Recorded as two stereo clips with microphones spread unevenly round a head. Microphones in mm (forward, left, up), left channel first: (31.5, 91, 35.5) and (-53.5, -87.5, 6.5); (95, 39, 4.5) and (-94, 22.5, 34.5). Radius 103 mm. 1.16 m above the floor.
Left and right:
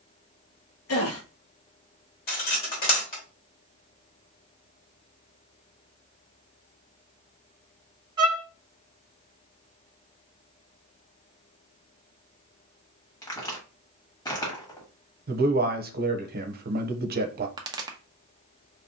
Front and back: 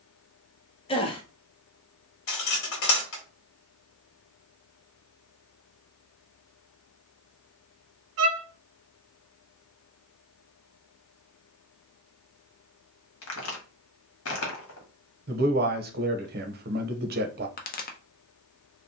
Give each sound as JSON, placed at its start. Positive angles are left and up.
{"t": 0.9, "sound": "a gasp", "azimuth_deg": 70, "distance_m": 0.9}
{"t": 2.3, "sound": "cutlery clinking", "azimuth_deg": 20, "distance_m": 2.0}
{"t": 8.2, "sound": "a violin", "azimuth_deg": 175, "distance_m": 1.2}
{"t": 13.2, "sound": "a crack", "azimuth_deg": -10, "distance_m": 1.4}
{"t": 15.3, "sound": "a man speaking", "azimuth_deg": -135, "distance_m": 0.8}
{"t": 17.6, "sound": "a pop", "azimuth_deg": -45, "distance_m": 0.6}